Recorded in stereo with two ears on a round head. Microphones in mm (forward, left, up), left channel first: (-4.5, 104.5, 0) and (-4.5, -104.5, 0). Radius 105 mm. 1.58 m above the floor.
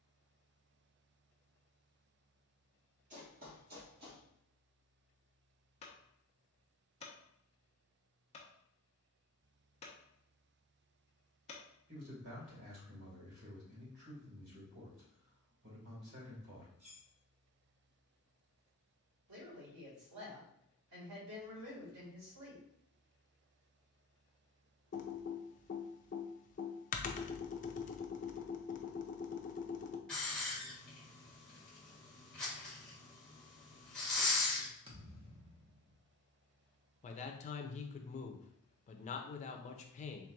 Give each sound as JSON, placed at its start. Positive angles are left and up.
{"t": 3.1, "sound": "running footsteps", "side_deg": -35, "distance_m": 1.9}
{"t": 5.8, "sound": "a clunk", "side_deg": 30, "distance_m": 1.0}
{"t": 11.9, "sound": "a man speaking", "side_deg": -55, "distance_m": 2.5}
{"t": 16.8, "sound": "cutlery clinking", "side_deg": -30, "distance_m": 1.1}
{"t": 19.3, "sound": "a woman speaking", "side_deg": -85, "distance_m": 2.0}
{"t": 24.9, "sound": "typing on a keyboard", "side_deg": 35, "distance_m": 0.5}
{"t": 30.1, "sound": "a hiss", "side_deg": 5, "distance_m": 2.0}
{"t": 34.9, "sound": "a thud", "side_deg": -25, "distance_m": 1.0}
{"t": 37.0, "sound": "a man speaking", "side_deg": 30, "distance_m": 0.6}